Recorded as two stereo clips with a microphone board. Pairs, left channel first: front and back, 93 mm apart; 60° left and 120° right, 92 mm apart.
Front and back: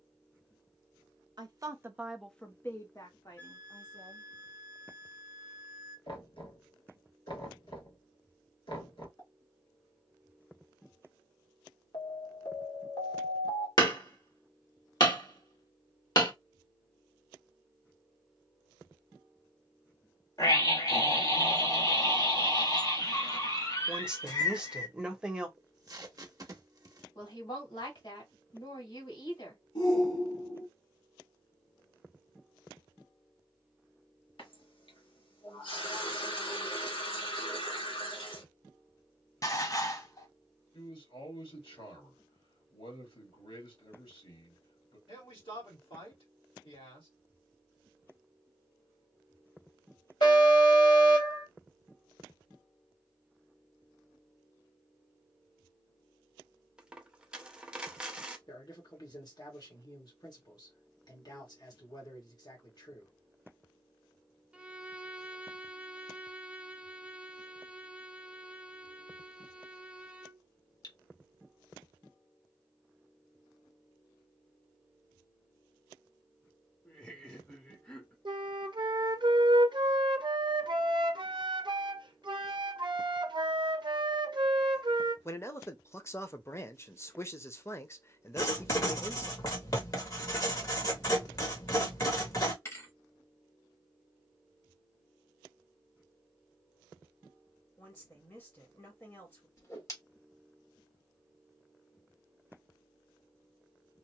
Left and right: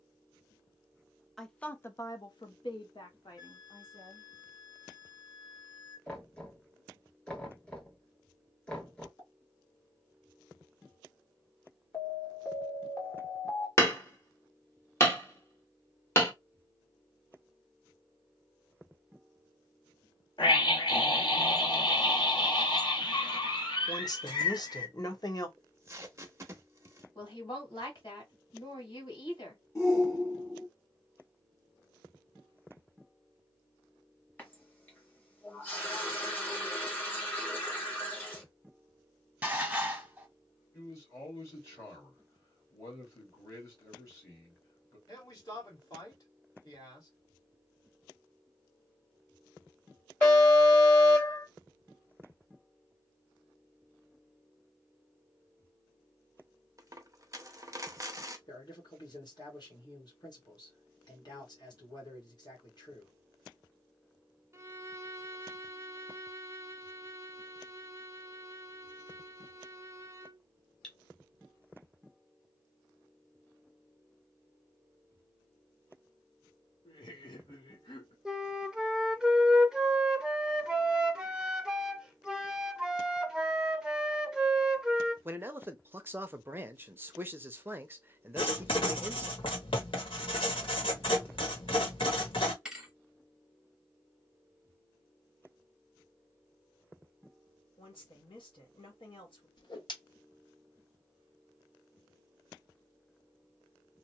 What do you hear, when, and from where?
1.4 s a woman speaking: 145° left, 0.7 m; by 4.3 s 30° left, 1.6 m
3.4 s a flute: 65° left, 1.0 m
6.1 s knocking: 15° right, 1.8 m
9.2 s a pop: 45° left, 1.5 m
11.9 s an alarm: 15° left, 1.5 m
13.8 s hammering: 15° left, 1.2 m
20.4 s a scream: 40° left, 1.4 m
23.9 s a woman speaking: 100° left, 0.9 m
25.6 s tape being pulled: 165° right, 0.7 m
27.1 s a woman speaking: 25° left, 1.9 m
29.8 s a shout: 15° left, 1.2 m
34.4 s a running tap: 10° right, 1.3 m
39.4 s dishes clattering: 45° right, 0.8 m
40.7 s a man speaking: 5° left, 1.7 m
45.1 s a man speaking: 15° left, 1.7 m
50.2 s an alarm: straight ahead, 1.9 m
56.8 s a dropped coin: 110° right, 0.6 m
58.5 s a man speaking: 35° left, 1.4 m
64.5 s a violin: 125° right, 0.5 m
70.8 s cutlery clinking: 20° right, 0.7 m
76.8 s laughter: 70° left, 0.9 m
78.2 s a flute: 155° left, 0.6 m
85.2 s a man speaking: 55° right, 0.5 m
88.4 s writing: 45° left, 1.2 m
92.7 s a thud: 40° right, 0.9 m
97.8 s a woman speaking: 65° left, 1.1 m
99.6 s a whoosh: 45° left, 1.2 m